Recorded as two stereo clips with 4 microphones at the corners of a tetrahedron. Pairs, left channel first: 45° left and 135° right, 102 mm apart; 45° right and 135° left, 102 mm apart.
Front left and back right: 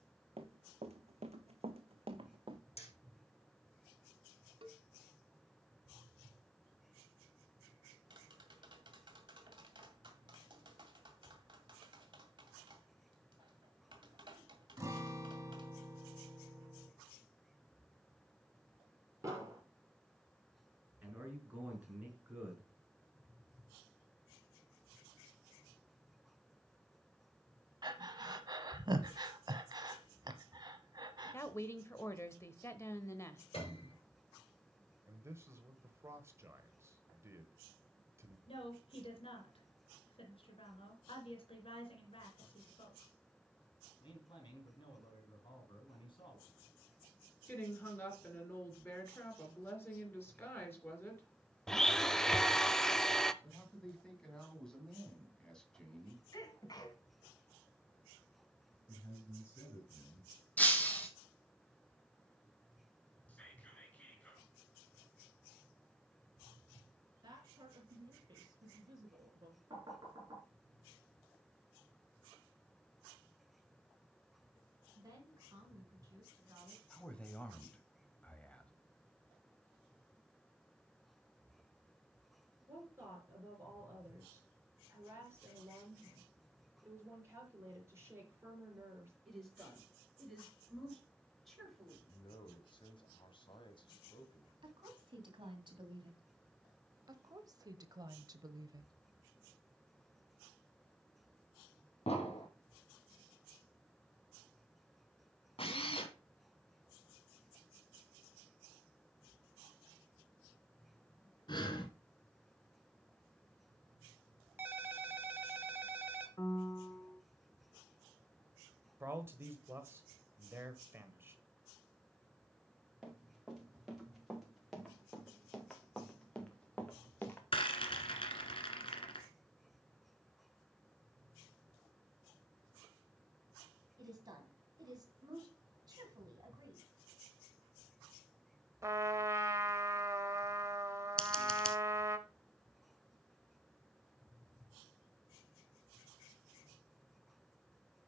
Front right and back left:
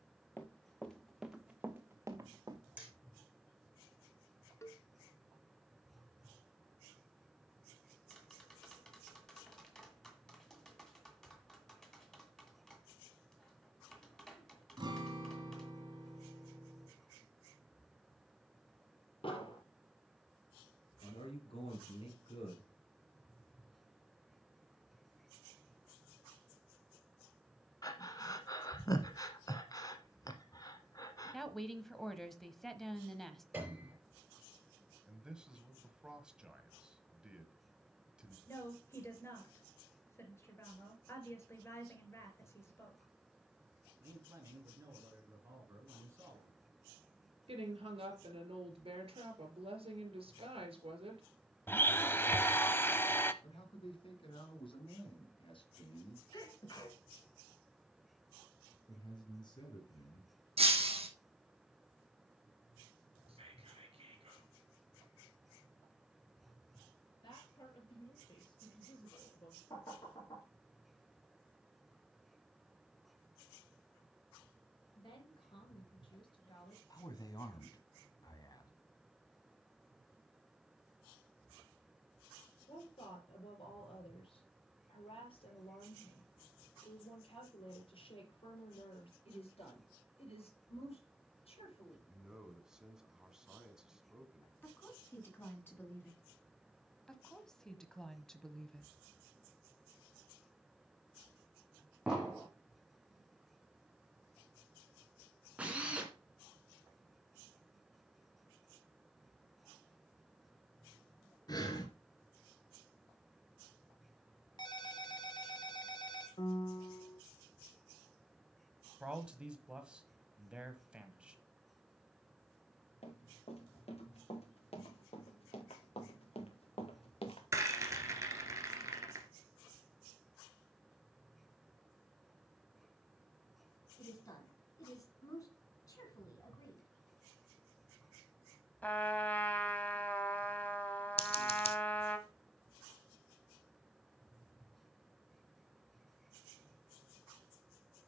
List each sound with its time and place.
0.4 s running footsteps: 115° right, 1.3 m; by 2.6 s 175° right, 1.3 m
2.8 s hammering: 60° left, 5 m
4.6 s a cowbell: 100° right, 0.9 m
8.1 s tapping: 125° right, 2 m
14.8 s a guitar: 170° left, 1.5 m
19.2 s an explosion: 75° right, 4.5 m
21.0 s a man speaking: 60° right, 4 m
27.8 s breathing: 90° right, 1.1 m
31.3 s a woman speaking: 40° left, 1.1 m
33.5 s a piano: 65° left, 5.5 m
35.1 s a man speaking: 150° right, 1.4 m
38.5 s a woman speaking: 20° left, 3 m
44.0 s a man speaking: 75° left, 3 m
47.5 s a woman speaking: 115° left, 3.5 m
51.7 s a blender: 35° right, 0.6 m
53.4 s a man speaking: 35° right, 2.5 m
56.3 s a sneeze: straight ahead, 2.5 m
58.9 s a man speaking: 20° right, 2.5 m
60.6 s breaking glass: 120° left, 1.6 m
63.3 s whispering: 120° left, 4 m
67.2 s a woman speaking: 85° right, 4 m
69.7 s knocking: 95° right, 3.5 m
75.0 s a woman speaking: 80° right, 4.5 m
76.9 s a man speaking: 30° right, 1.4 m
82.7 s a woman speaking: 70° right, 4.5 m
89.2 s a woman speaking: 45° right, 5 m
92.1 s a man speaking: 55° left, 1.9 m
94.6 s a woman speaking: 110° right, 2.5 m
97.1 s a woman speaking: 125° right, 1.1 m
102.1 s an explosion: 55° left, 2.5 m
105.6 s a drill: 60° left, 2 m
111.5 s breathing: 5° left, 1.5 m
114.6 s a ringtone: 70° right, 1.4 m
116.4 s a piano: 10° right, 0.7 m
119.0 s a man speaking: 160° right, 1.3 m
123.0 s running footsteps: 50° right, 4 m; by 127.4 s 25° right, 1.7 m
127.5 s a rattle: 75° left, 1.5 m
134.0 s a woman speaking: 90° right, 2 m
138.8 s a trumpet: 105° right, 0.9 m
141.2 s scissors: 35° right, 0.8 m